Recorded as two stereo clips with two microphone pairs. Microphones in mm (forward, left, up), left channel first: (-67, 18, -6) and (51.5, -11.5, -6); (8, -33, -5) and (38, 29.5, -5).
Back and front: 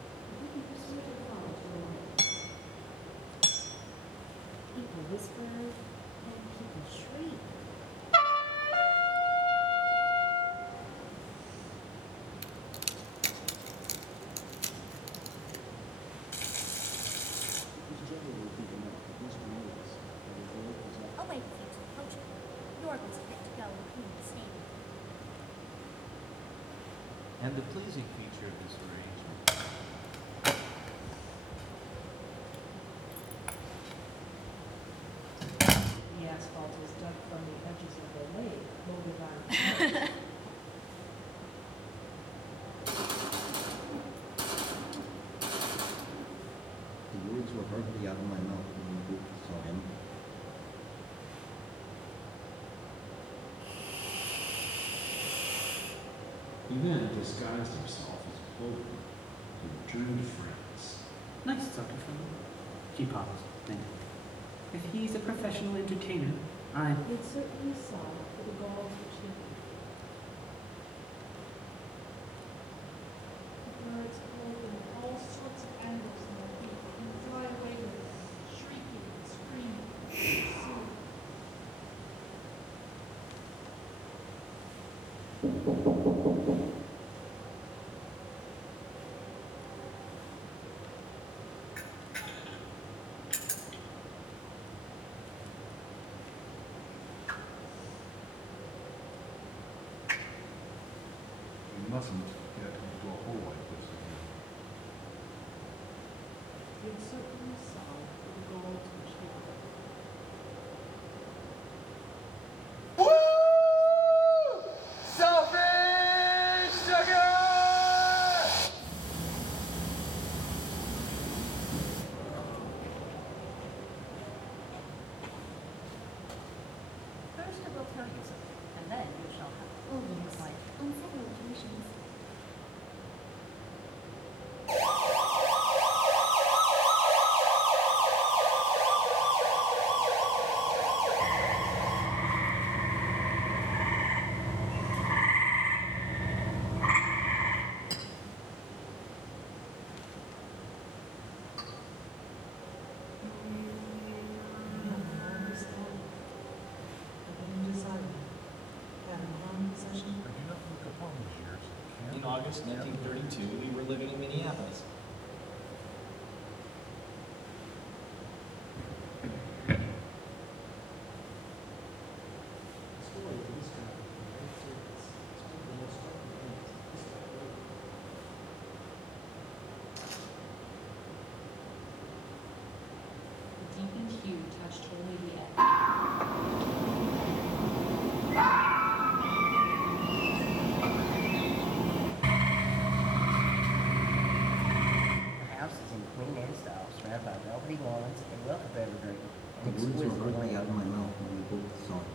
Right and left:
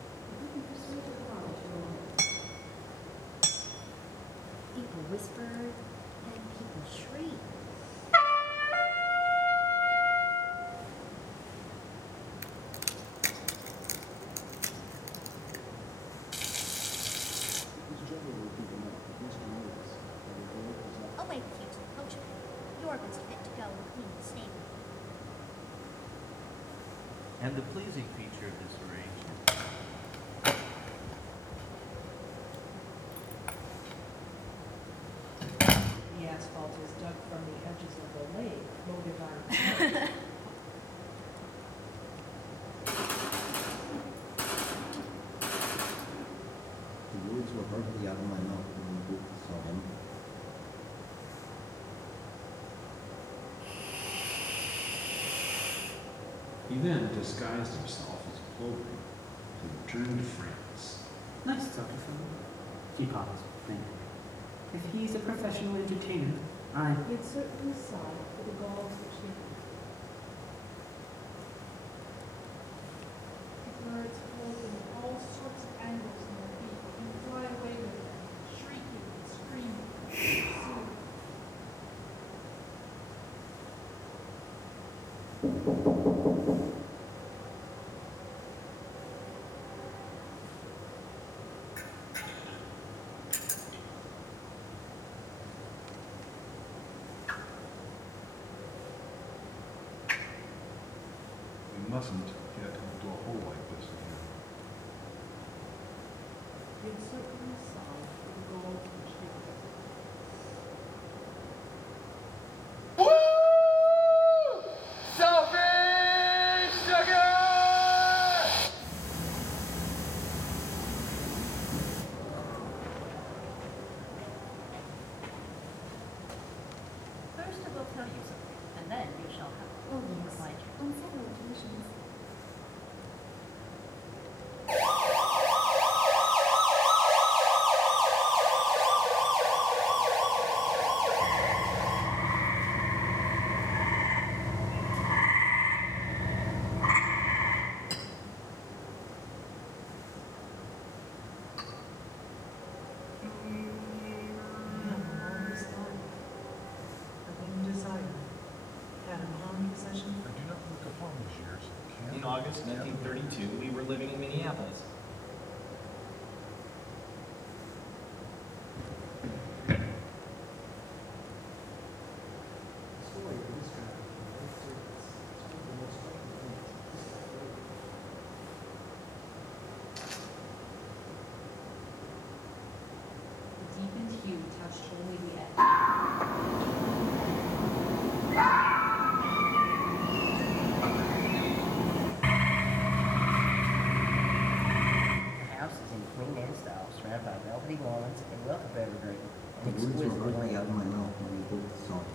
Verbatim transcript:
People whisper and people shriek. I'll wait with you to the poacher. Yorgos fit to go and clean the stable. And the pleasing feature of this arrangement the asphalt is dug from the edges of the lake, loaded on. The words were hardly out of my mouth when we both saw him. He then disguised himself as a clover to return to France. Nice Doctor Philip. She paused, thinking. If he's a professional entertainer, I... He certainly saw for the Gauls which he had. The birds called in all sorts of angles in their beak and fly away with them, shrieking and screaming and pursuing. Mustn't get into a hole like this again. It certainly saw for the Gauls which he had. Woo! Selfish sugar! First I will tell you something, and then you shall have it. Oh, yes. On several occasions. In August nineteen thirty-two, we were living in Minneapolis. The deepened hue touched only the edge. Surrounded by velvety lawns and wealth of evergreen and exquisite land. Out of my mouth when we both saw it.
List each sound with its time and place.
0.3 s a woman speaking: 140° left, 8 m
2.2 s hammering: 15° left, 1.8 m
4.8 s a woman speaking: 160° left, 3 m
8.1 s a trumpet: 165° right, 0.9 m
12.4 s a crack: 15° left, 0.7 m
16.3 s a running tap: 145° left, 0.7 m
17.8 s a man speaking: 55° right, 5.5 m
21.2 s a woman speaking: 55° right, 1.2 m
27.4 s a man speaking: 20° left, 1.6 m
29.5 s a door slam: 100° right, 0.6 m
36.1 s a woman speaking: 140° left, 5 m
39.5 s laughter: 70° left, 1.3 m
42.7 s a gunshot: 55° right, 2.0 m
47.1 s a man speaking: 115° right, 2.5 m
53.6 s a hiss: 130° left, 3 m
56.7 s a man speaking: 160° left, 3 m
61.5 s a man speaking: 95° left, 4 m
67.1 s a woman speaking: 165° right, 4.5 m
73.7 s a woman speaking: straight behind, 5 m
79.9 s a hiss: 170° right, 5 m
85.4 s knocking: 30° right, 3.5 m
91.8 s a camera shutter: 110° right, 4 m
97.3 s a whoosh: 65° right, 1.6 m
101.7 s a man speaking: 165° right, 1.6 m
106.8 s a woman speaking: 120° left, 4.5 m
113.0 s a shout: 155° right, 1.0 m
118.8 s ticking: 155° right, 3.5 m
122.1 s footsteps: 115° right, 1.0 m; by 128.4 s 120° left, 9 m
127.4 s a woman speaking: 25° left, 1.3 m
129.9 s a woman speaking: 115° right, 9 m
134.7 s a siren: straight behind, 4 m; by 142.0 s 150° left, 11 m
141.2 s a bird: 125° right, 5.5 m
147.9 s a clink: 75° right, 4.5 m
153.2 s singing: 20° right, 1.7 m
154.6 s a woman speaking: 50° right, 6 m
160.2 s a man speaking: straight behind, 1.0 m
162.1 s a man speaking: 5° left, 3 m
168.8 s a drawer: 90° left, 2 m
173.0 s a man speaking: 130° left, 4 m
180.0 s crushing: 160° left, 3 m
183.6 s a woman speaking: 165° right, 6 m
185.6 s a scream: 90° right, 5.5 m
192.2 s a bird: 55° right, 1.9 m
195.4 s a man speaking: 45° left, 1.4 m
199.6 s a man speaking: 140° right, 2 m